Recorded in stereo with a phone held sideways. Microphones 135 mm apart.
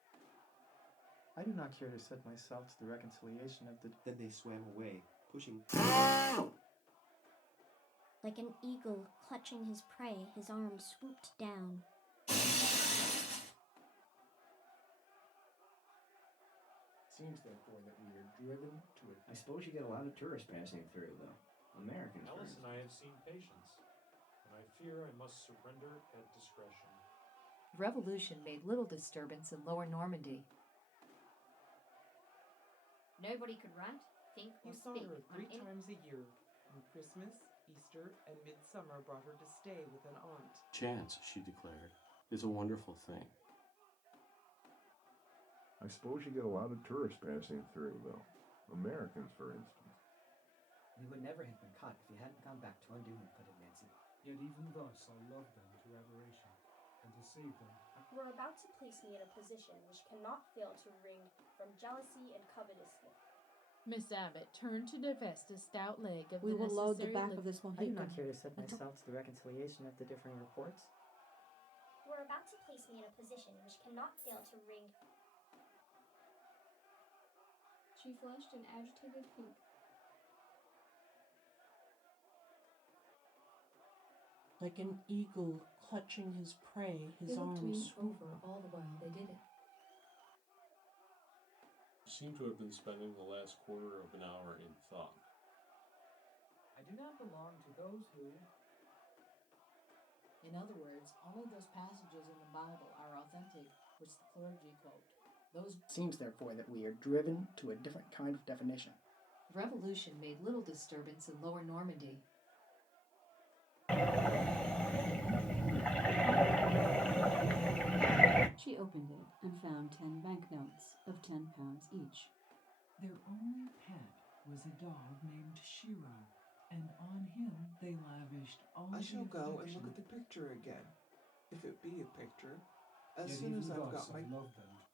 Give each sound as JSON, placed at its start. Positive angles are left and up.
{"t": 1.4, "sound": "a man speaking", "side_deg": 25, "distance_m": 1.0}
{"t": 4.0, "sound": "a man speaking", "side_deg": -60, "distance_m": 0.7}
{"t": 5.7, "sound": "a drill", "side_deg": 20, "distance_m": 0.7}
{"t": 8.2, "sound": "a woman speaking", "side_deg": 0, "distance_m": 0.5}
{"t": 12.3, "sound": "breaking glass", "side_deg": 50, "distance_m": 1.9}
{"t": 17.1, "sound": "a man speaking", "side_deg": 60, "distance_m": 1.1}
{"t": 19.3, "sound": "a man speaking", "side_deg": 55, "distance_m": 1.3}
{"t": 22.2, "sound": "a man speaking", "side_deg": 40, "distance_m": 1.9}
{"t": 27.7, "sound": "a woman speaking", "side_deg": 15, "distance_m": 0.7}
{"t": 33.2, "sound": "a woman speaking", "side_deg": 40, "distance_m": 1.4}
{"t": 34.6, "sound": "a woman speaking", "side_deg": -10, "distance_m": 0.9}
{"t": 40.7, "sound": "a man speaking", "side_deg": 25, "distance_m": 0.9}
{"t": 45.8, "sound": "a man speaking", "side_deg": -15, "distance_m": 0.5}
{"t": 51.0, "sound": "a man speaking", "side_deg": 5, "distance_m": 1.4}
{"t": 54.2, "sound": "a man speaking", "side_deg": 50, "distance_m": 1.4}
{"t": 58.1, "sound": "a woman speaking", "side_deg": 30, "distance_m": 1.8}
{"t": 63.9, "sound": "a woman speaking", "side_deg": 30, "distance_m": 0.5}
{"t": 66.4, "sound": "a woman speaking", "side_deg": -35, "distance_m": 0.6}
{"t": 67.8, "sound": "a man speaking", "side_deg": 20, "distance_m": 1.0}
{"t": 72.0, "sound": "a woman speaking", "side_deg": 50, "distance_m": 2.0}
{"t": 74.2, "sound": "a dropped coin", "side_deg": 10, "distance_m": 1.7}
{"t": 78.0, "sound": "a woman speaking", "side_deg": 45, "distance_m": 1.7}
{"t": 84.6, "sound": "a woman speaking", "side_deg": -35, "distance_m": 1.0}
{"t": 87.3, "sound": "a woman speaking", "side_deg": -15, "distance_m": 2.0}
{"t": 92.1, "sound": "a man speaking", "side_deg": -45, "distance_m": 1.1}
{"t": 96.8, "sound": "a man speaking", "side_deg": 60, "distance_m": 1.1}
{"t": 100.4, "sound": "a woman speaking", "side_deg": 40, "distance_m": 1.3}
{"t": 105.9, "sound": "a man speaking", "side_deg": 35, "distance_m": 0.8}
{"t": 109.5, "sound": "a woman speaking", "side_deg": -25, "distance_m": 1.8}
{"t": 113.9, "sound": "breathing", "side_deg": 10, "distance_m": 0.7}
{"t": 118.6, "sound": "a woman speaking", "side_deg": -40, "distance_m": 0.8}
{"t": 123.0, "sound": "a woman speaking", "side_deg": 65, "distance_m": 1.5}
{"t": 128.9, "sound": "a woman speaking", "side_deg": 50, "distance_m": 1.1}
{"t": 133.2, "sound": "a man speaking", "side_deg": -25, "distance_m": 2.0}